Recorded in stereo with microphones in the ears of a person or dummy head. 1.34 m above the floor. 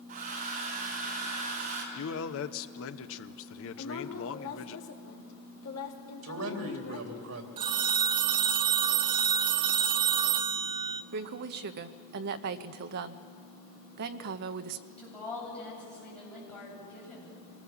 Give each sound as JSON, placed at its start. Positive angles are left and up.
{"t": 0.1, "sound": "a hair dryer", "side_deg": -45, "distance_m": 3.5}
{"t": 1.9, "sound": "a man speaking", "side_deg": 75, "distance_m": 1.1}
{"t": 3.8, "sound": "a woman speaking", "side_deg": 85, "distance_m": 3.0}
{"t": 6.2, "sound": "a man speaking", "side_deg": -85, "distance_m": 3.0}
{"t": 7.6, "sound": "a phone ringing", "side_deg": -30, "distance_m": 0.6}
{"t": 11.1, "sound": "a woman speaking", "side_deg": -60, "distance_m": 0.9}
{"t": 14.9, "sound": "a woman speaking", "side_deg": 10, "distance_m": 9.0}